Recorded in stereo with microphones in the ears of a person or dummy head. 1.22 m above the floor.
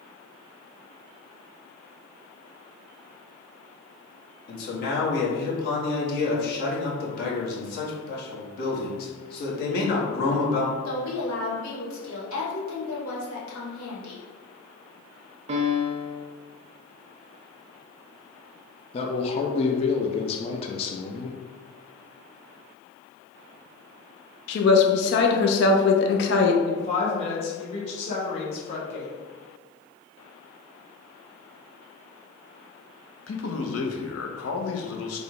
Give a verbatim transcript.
And so now we have hit upon the idea of shutting up the beggars in such special buildings so that they may not roam about. So we allowed we would steal everything there was that come handy. That will hardly avail against my testimony. She was beside herself with anxiety. In five minutes, he reached Severine's front gate. People who live here call these little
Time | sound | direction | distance
4.5 | a man speaking | 60° left (ahead or behind) | 1.6 m
10.8 | a woman speaking | 80° left | 1.8 m
15.5 | a piano | 35° right (ahead or behind) | 0.6 m
18.9 | a man speaking | 30° left (ahead or behind) | 0.7 m
24.5 | a woman speaking | 65° left (ahead or behind) | 0.9 m
26.7 | a woman speaking | 45° left (ahead or behind) | 1.8 m
33.3 | a man speaking | 75° left (ahead or behind) | 1.0 m